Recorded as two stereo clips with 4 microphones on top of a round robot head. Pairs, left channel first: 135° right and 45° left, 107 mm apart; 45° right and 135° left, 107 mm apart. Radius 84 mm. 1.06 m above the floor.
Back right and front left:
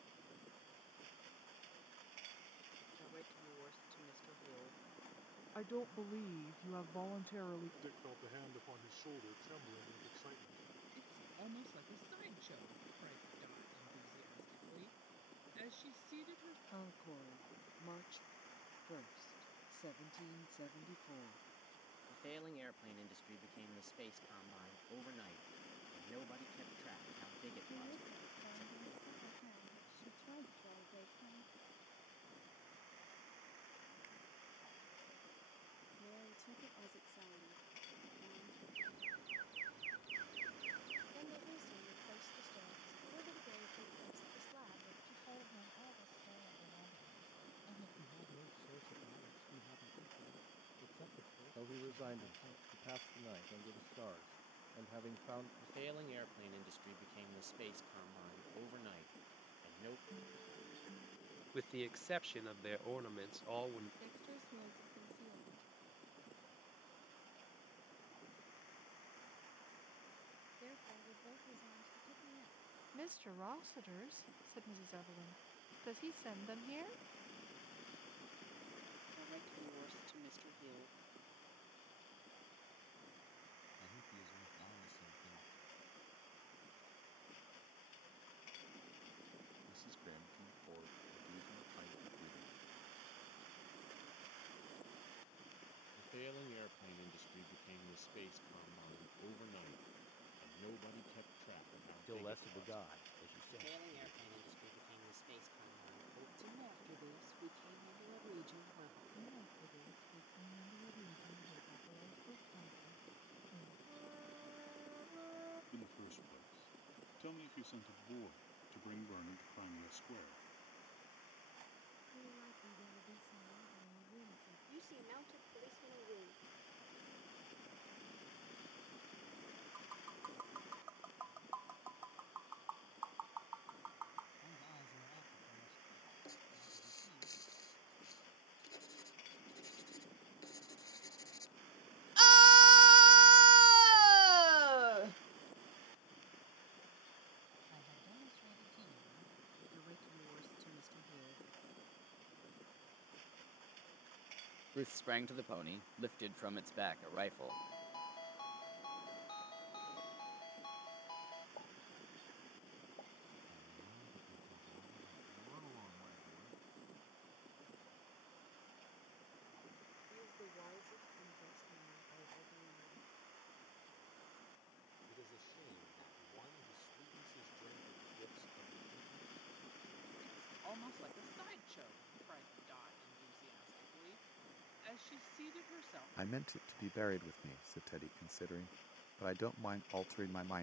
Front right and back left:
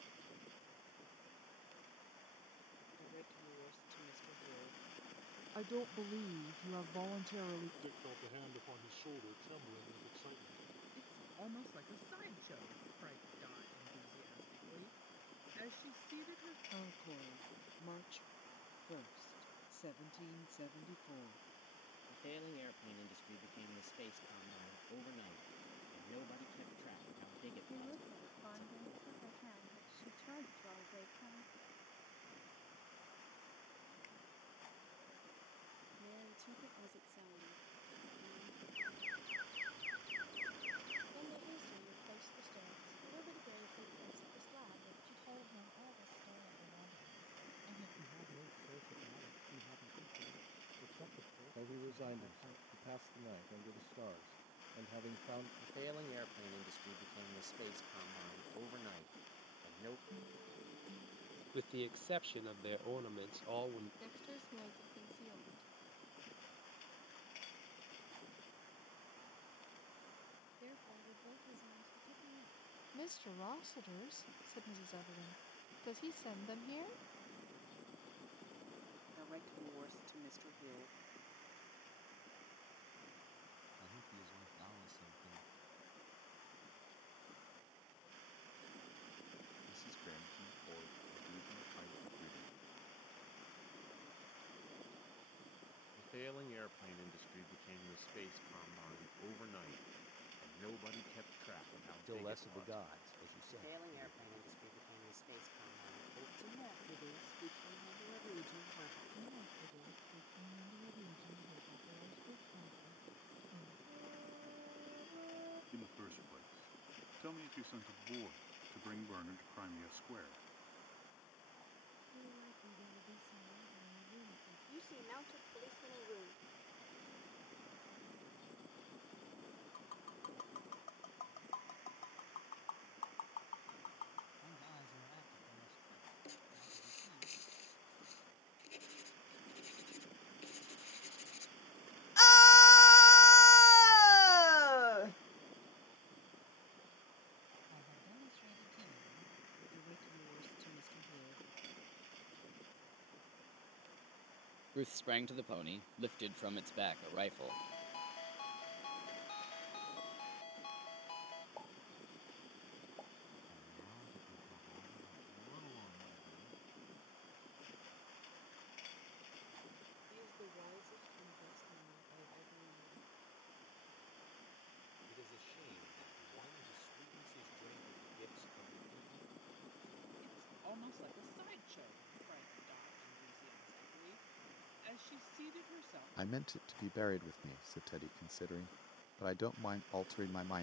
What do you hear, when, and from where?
3.0 s a woman speaking: 55° right
5.5 s a woman speaking: 160° left
7.8 s a man speaking: 100° left
10.9 s a woman speaking: 65° left
16.7 s a woman speaking: 85° right
22.1 s a man speaking: 50° right
27.7 s a woman speaking: 130° right
34.0 s chewing: 25° right
36.0 s a woman speaking: 160° left
38.8 s an alarm: 30° left
41.1 s a woman speaking: 95° left
45.0 s a woman speaking: 170° left
48.0 s a man speaking: 160° right
51.5 s a man speaking: 115° left
55.6 s a man speaking: 75° left
60.1 s a guitar: 125° left
61.5 s a man speaking: 130° left
64.0 s a woman speaking: 45° left
70.6 s a woman speaking: 130° left
72.9 s a woman speaking: 25° right
79.2 s a woman speaking: 70° left
83.8 s a man speaking: 170° right
89.7 s a man speaking: 10° left
96.0 s a man speaking: 125° right
102.1 s a man speaking: 170° left
103.5 s a man speaking: 70° left
106.4 s a woman speaking: 20° left
109.1 s a woman speaking: 165° left
113.9 s a flute: 115° left
115.7 s a man speaking: 155° right
122.1 s a woman speaking: 155° left
124.7 s a woman speaking: 35° left
129.7 s tapping: 25° right
134.4 s a man speaking: 95° right
136.2 s writing: 75° right
142.2 s a scream: 10° left
147.7 s a man speaking: 100° left
149.7 s a woman speaking: 10° right
154.8 s a man speaking: 115° left
157.5 s a ringtone: 85° right
161.6 s a pop: 135° right
163.5 s a man speaking: 20° left
165.3 s a man speaking: 15° right
170.1 s a woman speaking: 160° left
175.1 s a man speaking: 80° right
180.2 s a woman speaking: 130° left
186.2 s a man speaking: 80° right